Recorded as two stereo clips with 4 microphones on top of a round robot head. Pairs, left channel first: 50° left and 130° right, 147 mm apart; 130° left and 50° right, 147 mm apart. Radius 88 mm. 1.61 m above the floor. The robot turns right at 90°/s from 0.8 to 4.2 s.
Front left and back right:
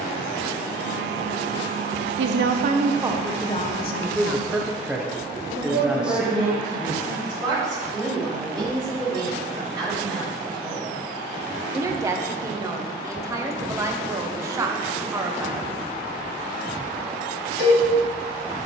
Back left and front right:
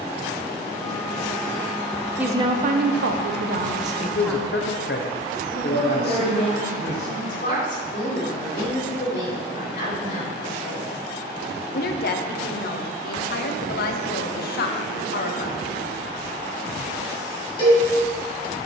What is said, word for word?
He's now finding fault with the dogs. He was a perpetrator. He was now sick. Sparks flew like an invisible wing from out of the mountain. When their death became known, the entire civilized world was shocked and horrified.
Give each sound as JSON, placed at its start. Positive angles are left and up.
{"t": 2.2, "sound": "a woman speaking", "azimuth_deg": -135, "distance_m": 0.7}
{"t": 4.0, "sound": "a man speaking", "azimuth_deg": 130, "distance_m": 0.7}
{"t": 5.5, "sound": "a man speaking", "azimuth_deg": 0, "distance_m": 2.5}
{"t": 7.3, "sound": "a woman speaking", "azimuth_deg": 165, "distance_m": 3.0}
{"t": 11.7, "sound": "a woman speaking", "azimuth_deg": 160, "distance_m": 0.7}
{"t": 17.6, "sound": "a cowbell", "azimuth_deg": 70, "distance_m": 1.8}